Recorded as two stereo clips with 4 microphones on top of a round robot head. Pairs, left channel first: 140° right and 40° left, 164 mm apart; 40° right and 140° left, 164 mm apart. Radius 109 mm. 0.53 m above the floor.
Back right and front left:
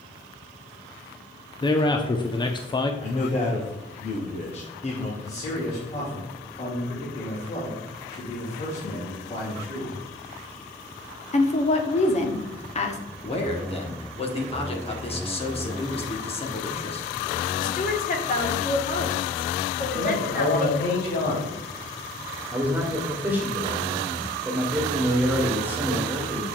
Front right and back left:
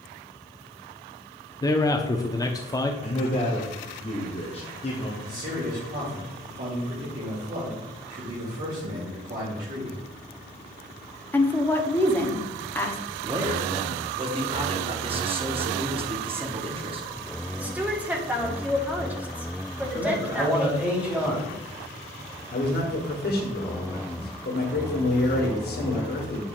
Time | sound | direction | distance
1.6 | a man speaking | 95° right | 0.7 m
3.0 | a man speaking | 95° right | 1.3 m
5.2 | a man speaking | 170° left | 2.5 m
11.3 | a woman speaking | 115° right | 1.3 m
13.2 | a man speaking | straight behind | 1.5 m
17.6 | a woman speaking | 145° right | 1.7 m
19.9 | a man speaking | 140° right | 3 m
22.5 | a man speaking | 35° right | 1.8 m